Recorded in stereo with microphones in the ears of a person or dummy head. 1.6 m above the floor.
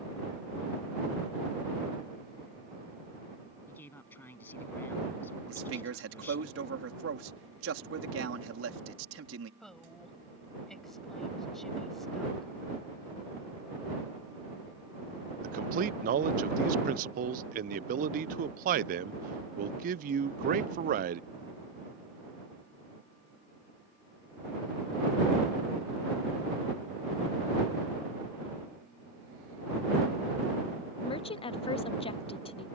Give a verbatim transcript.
He gave up trying to see the ground. His fingers had closed over her throat, just where the gown had left it, temptingly. Oh, exclaimed Jimmy Snug. The complete knowledge of these principles and the ability to apply them will give you great variety. Merchant at first objected to the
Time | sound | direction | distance
3.7 | a man speaking | 10° left (ahead or behind) | ?
5.5 | a man speaking | 85° right | ?
9.6 | a woman speaking | centre (ahead or behind) | ?
15.4 | a man speaking | 50° right (ahead or behind) | ?
31.0 | a woman speaking | 35° left (ahead or behind) | ?